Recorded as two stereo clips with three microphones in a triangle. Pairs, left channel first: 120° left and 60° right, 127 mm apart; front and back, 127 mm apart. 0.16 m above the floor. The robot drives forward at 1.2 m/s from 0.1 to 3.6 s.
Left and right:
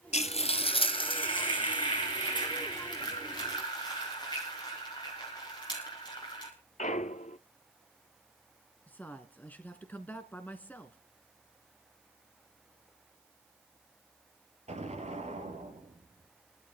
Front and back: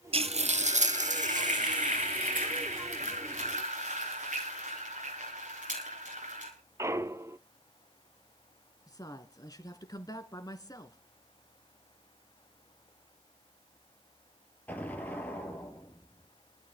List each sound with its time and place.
0.1 s frying: 145° left, 0.7 m; by 6.5 s 175° left, 4.5 m
6.8 s a clunk: 115° left, 0.5 m
8.9 s a woman speaking: 50° left, 1.5 m
14.7 s an explosion: 75° right, 4 m